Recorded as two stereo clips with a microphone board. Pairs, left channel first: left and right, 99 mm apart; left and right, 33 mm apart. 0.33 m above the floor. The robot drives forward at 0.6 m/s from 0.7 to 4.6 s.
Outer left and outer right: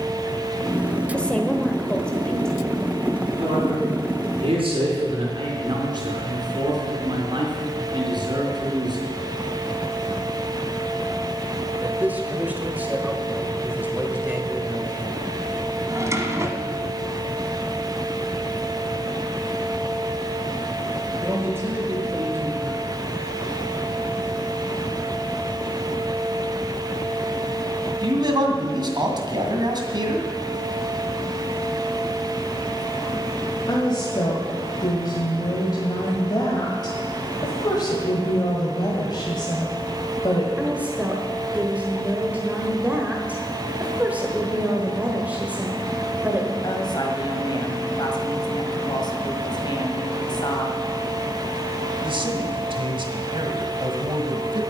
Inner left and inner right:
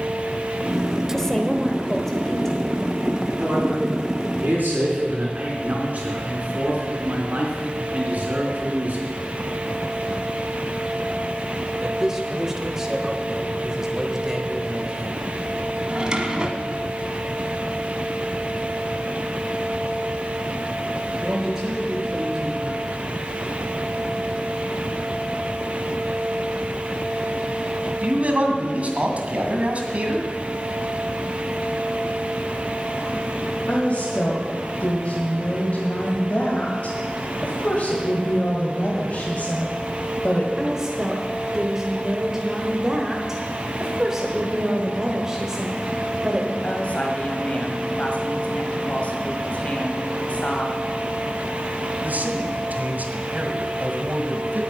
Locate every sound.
1.1 s a woman speaking: 10° left (ahead or behind), 1.1 m
3.4 s a man speaking: 65° right (ahead or behind), 5.5 m; by 5.2 s 60° right (ahead or behind), 5.5 m
5.3 s a man speaking: 50° right (ahead or behind), 3.5 m
11.8 s a man speaking: 15° right (ahead or behind), 1.3 m
15.9 s a drawer: 30° right (ahead or behind), 1.2 m
21.2 s a man speaking: 25° right (ahead or behind), 4.5 m
28.0 s a man speaking: 45° right (ahead or behind), 2 m
33.7 s a woman speaking: 45° left (ahead or behind), 1.9 m
40.6 s a woman speaking: 15° right (ahead or behind), 1.4 m
46.6 s a woman speaking: 45° left (ahead or behind), 2.0 m
52.0 s a man speaking: 55° right (ahead or behind), 1.7 m